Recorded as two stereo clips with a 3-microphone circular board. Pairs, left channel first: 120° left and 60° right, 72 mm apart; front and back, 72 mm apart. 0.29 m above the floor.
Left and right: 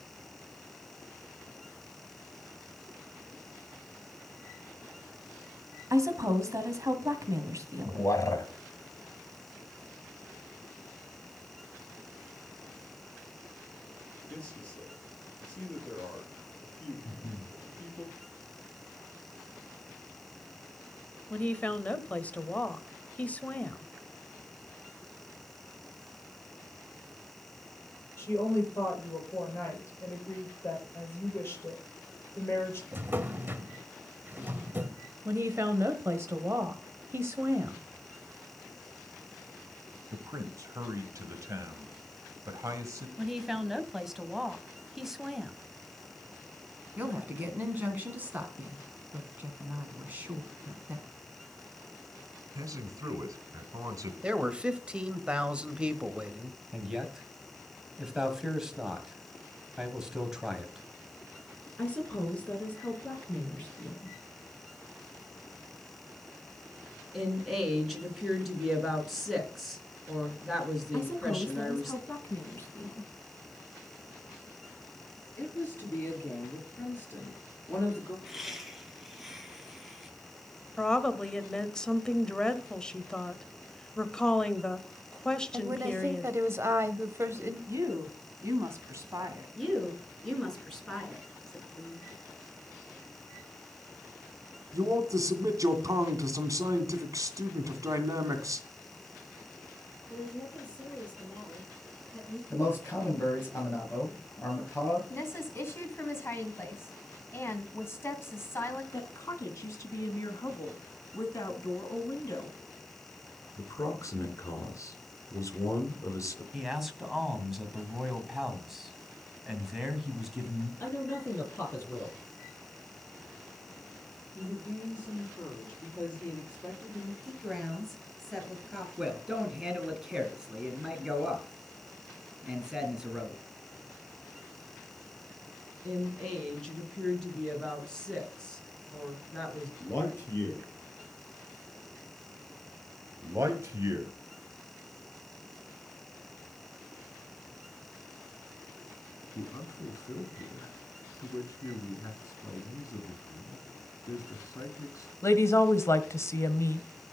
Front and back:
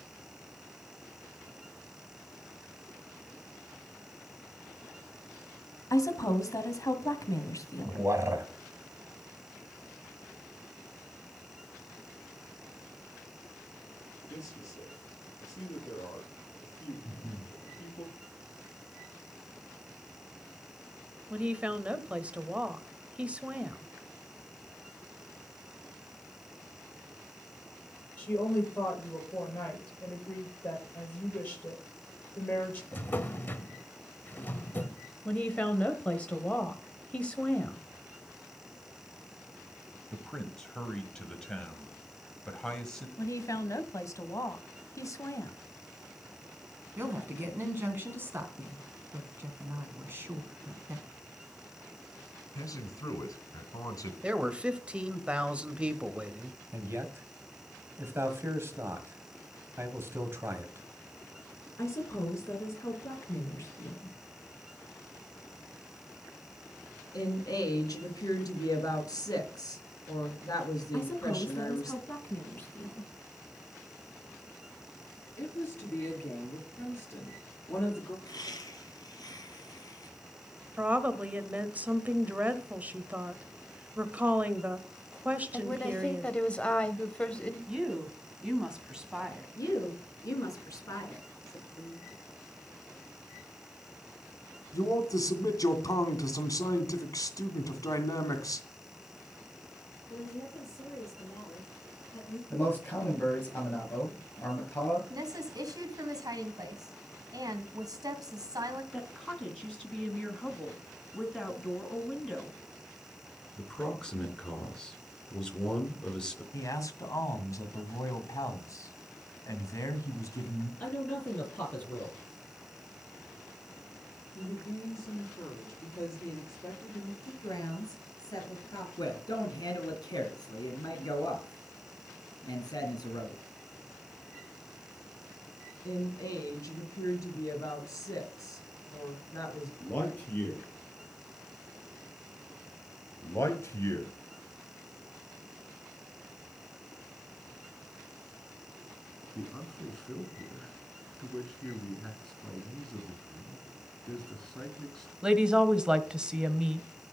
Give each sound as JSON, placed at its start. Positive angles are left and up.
{"t": 5.9, "sound": "a woman speaking", "azimuth_deg": -25, "distance_m": 1.5}
{"t": 7.8, "sound": "a man speaking", "azimuth_deg": 145, "distance_m": 2.0}
{"t": 14.3, "sound": "a man speaking", "azimuth_deg": 45, "distance_m": 7.0}
{"t": 17.1, "sound": "breathing", "azimuth_deg": 80, "distance_m": 3.5}
{"t": 21.3, "sound": "a woman speaking", "azimuth_deg": 140, "distance_m": 0.9}
{"t": 28.2, "sound": "a woman speaking", "azimuth_deg": 60, "distance_m": 6.0}
{"t": 32.9, "sound": "a drawer", "azimuth_deg": -35, "distance_m": 0.7}
{"t": 35.2, "sound": "a woman speaking", "azimuth_deg": -60, "distance_m": 1.0}
{"t": 40.1, "sound": "a man speaking", "azimuth_deg": -75, "distance_m": 1.4}
{"t": 43.2, "sound": "a woman speaking", "azimuth_deg": 25, "distance_m": 1.4}
{"t": 47.0, "sound": "a woman speaking", "azimuth_deg": -125, "distance_m": 2.5}
{"t": 52.5, "sound": "a man speaking", "azimuth_deg": -30, "distance_m": 2.5}
{"t": 54.2, "sound": "a man speaking", "azimuth_deg": -125, "distance_m": 1.0}
{"t": 56.7, "sound": "a man speaking", "azimuth_deg": -140, "distance_m": 2.0}
{"t": 61.8, "sound": "a woman speaking", "azimuth_deg": 50, "distance_m": 4.0}
{"t": 67.1, "sound": "a woman speaking", "azimuth_deg": 30, "distance_m": 3.5}
{"t": 70.9, "sound": "a woman speaking", "azimuth_deg": 60, "distance_m": 3.0}
{"t": 75.4, "sound": "a woman speaking", "azimuth_deg": 55, "distance_m": 5.5}
{"t": 78.2, "sound": "laughter", "azimuth_deg": 30, "distance_m": 6.0}
{"t": 80.8, "sound": "a woman speaking", "azimuth_deg": 180, "distance_m": 1.1}
{"t": 85.5, "sound": "a woman speaking", "azimuth_deg": -65, "distance_m": 1.0}
{"t": 87.7, "sound": "a woman speaking", "azimuth_deg": -100, "distance_m": 1.8}
{"t": 89.6, "sound": "a woman speaking", "azimuth_deg": 35, "distance_m": 4.5}
{"t": 94.7, "sound": "a man speaking", "azimuth_deg": -30, "distance_m": 2.5}
{"t": 100.1, "sound": "a woman speaking", "azimuth_deg": 50, "distance_m": 7.0}
{"t": 102.5, "sound": "a man speaking", "azimuth_deg": 60, "distance_m": 7.0}
{"t": 105.1, "sound": "a woman speaking", "azimuth_deg": 175, "distance_m": 2.5}
{"t": 108.9, "sound": "a woman speaking", "azimuth_deg": 75, "distance_m": 2.5}
{"t": 113.6, "sound": "a man speaking", "azimuth_deg": 75, "distance_m": 3.5}
{"t": 116.5, "sound": "a man speaking", "azimuth_deg": 25, "distance_m": 2.0}
{"t": 120.8, "sound": "a man speaking", "azimuth_deg": 65, "distance_m": 8.0}
{"t": 124.3, "sound": "a woman speaking", "azimuth_deg": 55, "distance_m": 6.5}
{"t": 127.2, "sound": "a woman speaking", "azimuth_deg": 30, "distance_m": 5.5}
{"t": 129.0, "sound": "a man speaking", "azimuth_deg": 20, "distance_m": 5.0}
{"t": 135.8, "sound": "a woman speaking", "azimuth_deg": 40, "distance_m": 4.0}
{"t": 139.8, "sound": "a man speaking", "azimuth_deg": 65, "distance_m": 8.0}
{"t": 143.2, "sound": "a man speaking", "azimuth_deg": -30, "distance_m": 1.4}
{"t": 149.3, "sound": "a man speaking", "azimuth_deg": 80, "distance_m": 4.0}
{"t": 155.2, "sound": "a woman speaking", "azimuth_deg": 110, "distance_m": 1.3}